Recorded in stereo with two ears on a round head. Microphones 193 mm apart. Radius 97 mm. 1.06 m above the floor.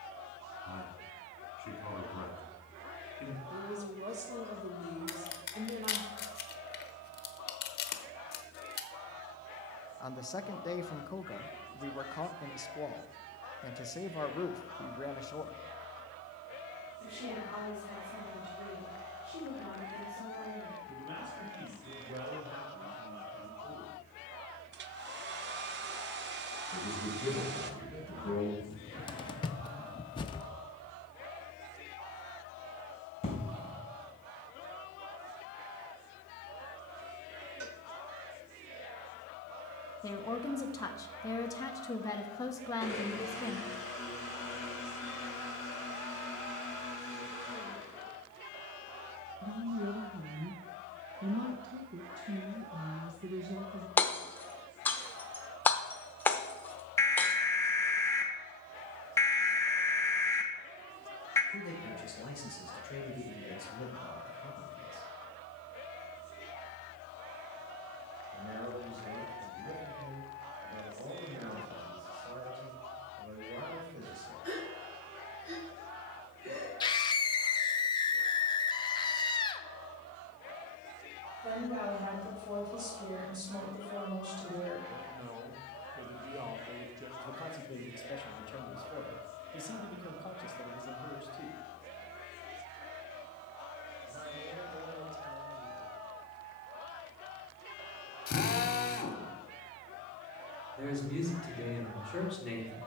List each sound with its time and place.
0.7 s a man speaking: 65° left (ahead or behind), 2.5 m
3.5 s a woman speaking: 35° right (ahead or behind), 1.5 m
5.1 s a crack: 50° left (ahead or behind), 1.0 m
10.0 s a man speaking: 15° left (ahead or behind), 0.6 m
17.0 s a woman speaking: 65° right (ahead or behind), 3 m
20.9 s a man speaking: 55° right (ahead or behind), 4 m
24.7 s a hair dryer: 50° right (ahead or behind), 0.6 m
26.7 s a man speaking: 30° left (ahead or behind), 5.5 m
28.6 s a cupboard door: 20° left (ahead or behind), 0.5 m
33.2 s an explosion: 30° left (ahead or behind), 2.5 m
37.6 s a cowbell: 70° right (ahead or behind), 0.8 m
40.0 s a woman speaking: 15° left (ahead or behind), 1.1 m
42.8 s a blender: 15° left (ahead or behind), 4 m
49.4 s a woman speaking: 55° right (ahead or behind), 0.7 m
54.0 s hammering: 10° left (ahead or behind), 0.9 m
57.0 s an alarm: 15° left (ahead or behind), 1.2 m
61.5 s a man speaking: 45° left (ahead or behind), 5 m
68.3 s a man speaking: 55° right (ahead or behind), 5.5 m
74.4 s a gasp: 80° right, 4 m
76.8 s a scream: 20° left (ahead or behind), 0.7 m
81.4 s a woman speaking: 20° right (ahead or behind), 3.5 m
84.9 s a man speaking: 15° right (ahead or behind), 1.6 m
87.2 s a man speaking: 25° left (ahead or behind), 1.6 m
94.1 s a woman speaking: 40° right (ahead or behind), 2.5 m
98.3 s a drill: 45° left (ahead or behind), 1.1 m
100.8 s a man speaking: 5° left (ahead or behind), 3.5 m